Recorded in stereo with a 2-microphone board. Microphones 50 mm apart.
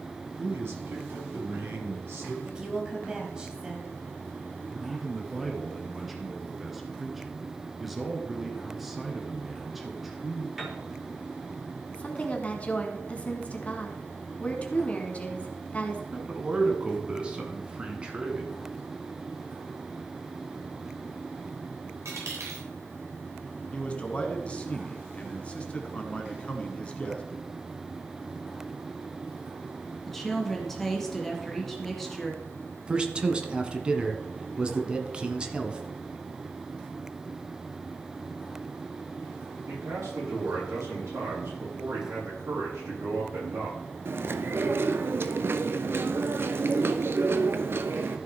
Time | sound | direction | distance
0.4 | a man speaking | 55° right (ahead or behind) | 3.5 m
2.5 | a woman speaking | 20° right (ahead or behind) | 2.5 m
4.7 | a man speaking | 5° right (ahead or behind) | 1.7 m
10.6 | a piano | 5° right (ahead or behind) | 2.5 m
11.9 | a woman speaking | 25° left (ahead or behind) | 1.5 m
16.1 | a man speaking | 25° right (ahead or behind) | 1.7 m
22.1 | a dropped coin | 75° right (ahead or behind) | 4 m
23.7 | a man speaking | 25° left (ahead or behind) | 1.4 m
30.1 | a woman speaking | 5° left (ahead or behind) | 1.9 m
32.9 | a man speaking | 20° right (ahead or behind) | 1.1 m
39.7 | a man speaking | 75° right (ahead or behind) | 5.5 m
44.0 | chewing | 55° right (ahead or behind) | 0.7 m